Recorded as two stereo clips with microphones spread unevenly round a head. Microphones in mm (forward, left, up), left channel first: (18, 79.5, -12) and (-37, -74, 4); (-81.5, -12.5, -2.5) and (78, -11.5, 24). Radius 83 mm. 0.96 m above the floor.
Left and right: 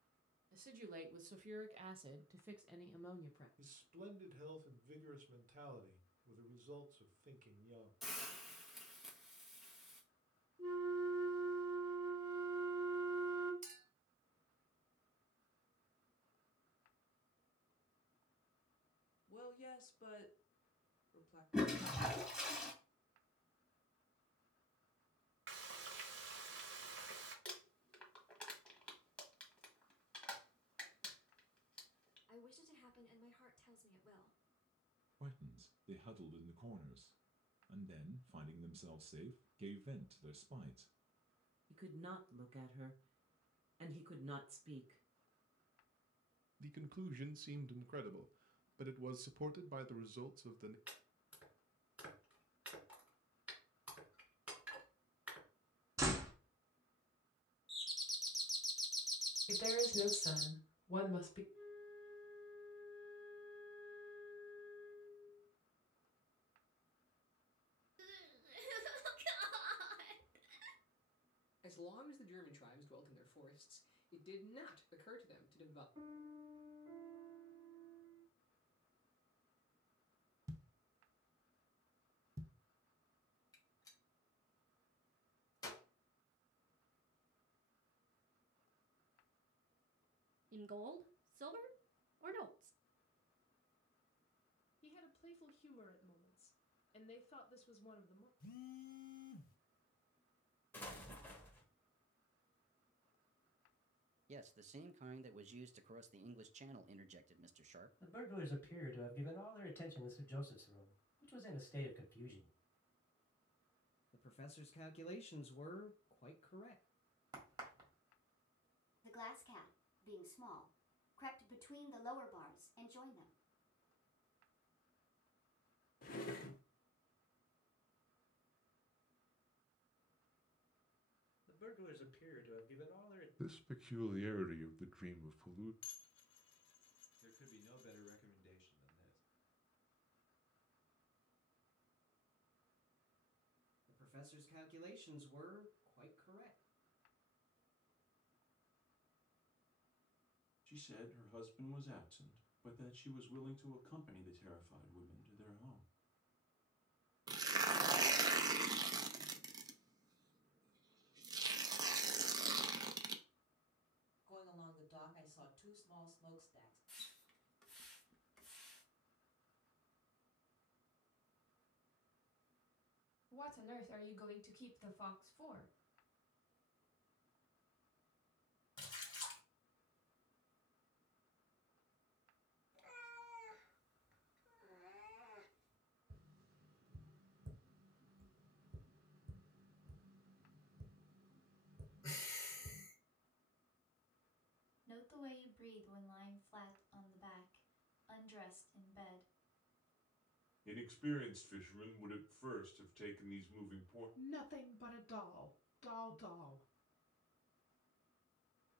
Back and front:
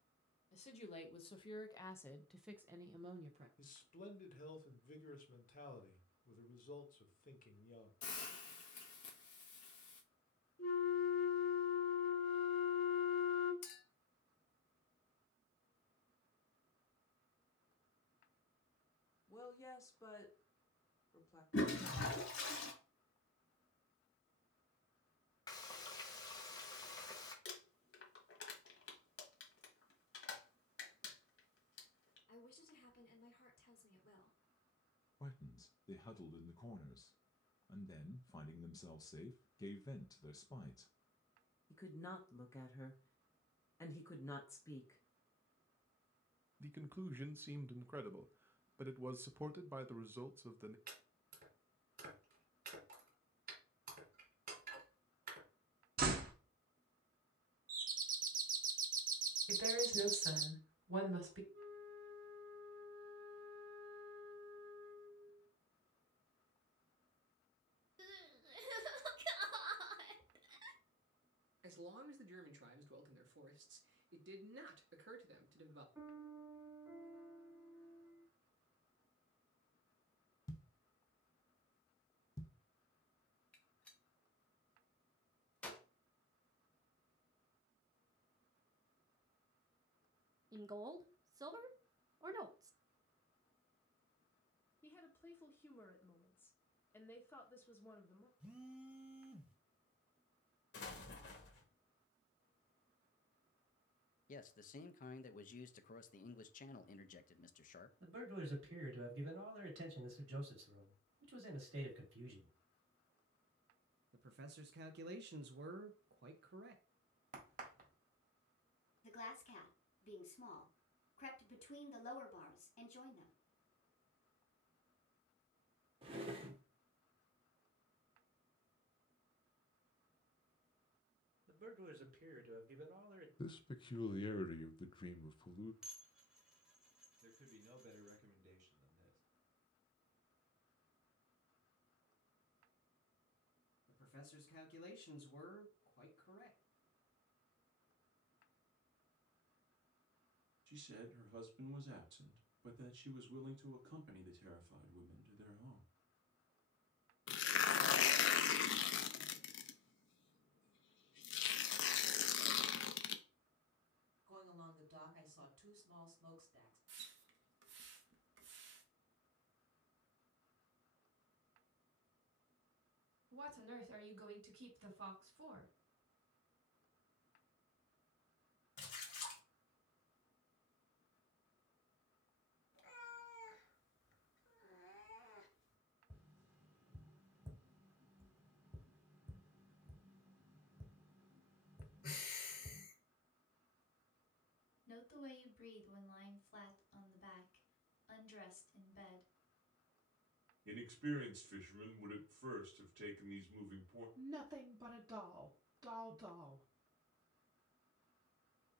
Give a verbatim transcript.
Acidulate with sulfuric acid to fix any ammonia prep. His splendid health and vigorous mentality were the results of thinking young. Well, yes, but... I wish it to happen, and my heart tells me it will. Frightened, they huddled in the corners, and then, finding themselves safe, gave vent to their spite. He could not look at her, and he could not speak. The conclusion seemed incredible, but it was supported by the results of the... If there is no sun, one must be... As long as the German tribes dwelt in their forests, it did not occur to them to develop... In gold, silver, or notes? He had a playful humor at moments, and they thought this was one of them. Yes, the same kind that was used to cross the English Channel, interjected Mister Sharp. The burglars appear to have given all their attention to Sir Joseph's room, which was in a state of confusion. The professor's calculations were quite correct. The glass cat, being small, crept between the lower bars and joined them. The burglars appear to have given all their... This peculiarity of the dream of Pollute... There could be no better recommendation than this. The professor's calculations were quite correct. She said her husband was absent, but that she was willing to accompany the terrified women to their home. Going along the dock, I saw two small smokestacks. What on earth are you going to keep the fox for? Note the way you breathe when lying flat on the back, undressed in bed. Inexperienced fishermen would at first have taken these moving points. Nothing but a doll. Doll, doll.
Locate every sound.
0.5 s a woman speaking: 145° right, 1.2 m; by 3.5 s 30° left, 0.7 m
3.6 s a man speaking: 150° right, 1.2 m
8.0 s a hiss: 160° left, 1.3 m
10.6 s a flute: 165° right, 1.3 m
13.6 s a clink: 155° right, 1.4 m
19.3 s a woman speaking: 110° left, 1.1 m
21.5 s a toilet flushing: 165° left, 2 m
25.5 s frying: 120° right, 1.0 m
27.4 s crumpling: 155° left, 1.4 m
32.3 s a woman speaking: 155° left, 2 m
35.2 s a man speaking: 145° right, 0.5 m
41.7 s a woman speaking: 140° right, 0.8 m
46.6 s a man speaking: 80° right, 0.5 m
50.9 s chopping: 30° right, 2.5 m
56.0 s a door slam: 35° right, 0.9 m
57.7 s a doorbell: 15° right, 0.8 m
59.5 s a woman speaking: 10° left, 2.5 m
61.5 s a flute: 25° right, 1.5 m
68.0 s crying: 70° right, 0.9 m
71.6 s a man speaking: 15° left, 1.4 m
76.0 s a piano: 65° right, 1.2 m
80.5 s a thud: 120° right, 0.6 m
83.5 s a gunshot: 115° left, 1.0 m
90.5 s a woman speaking: 70° right, 0.5 m
94.8 s a woman speaking: 110° left, 1.2 m
98.4 s a phone buzzing: 75° left, 0.7 m
100.7 s an explosion: 150° left, 1.4 m
104.3 s a man speaking: 160° right, 0.5 m
108.0 s a man speaking: 5° right, 2.5 m
114.1 s a man speaking: 20° left, 0.6 m
117.3 s a crack: 40° right, 1.6 m
119.0 s a woman speaking: 145° left, 2.5 m
126.0 s a drawer: 40° left, 0.8 m
131.5 s a man speaking: 45° left, 1.2 m
133.4 s a man speaking: 160° left, 0.6 m
135.8 s dishes clattering: 85° left, 1.0 m
137.2 s a man speaking: 40° left, 1.5 m
143.9 s a man speaking: 160° right, 1.9 m
150.7 s a man speaking: 10° right, 2.0 m
157.3 s tearing paper: straight behind, 0.5 m
164.3 s a woman speaking: 10° left, 2.5 m
166.9 s a splash: 15° right, 1.0 m
173.3 s a woman speaking: straight ahead, 2.5 m
178.8 s a splash: 135° left, 1.9 m
182.7 s a cat meowing: 165° left, 1.7 m
186.1 s tapping: 75° right, 1.1 m
192.0 s breathing: 140° left, 2.0 m
194.9 s a woman speaking: 150° left, 2.5 m
200.7 s a man speaking: 20° right, 1.9 m
204.2 s a woman speaking: 65° left, 1.1 m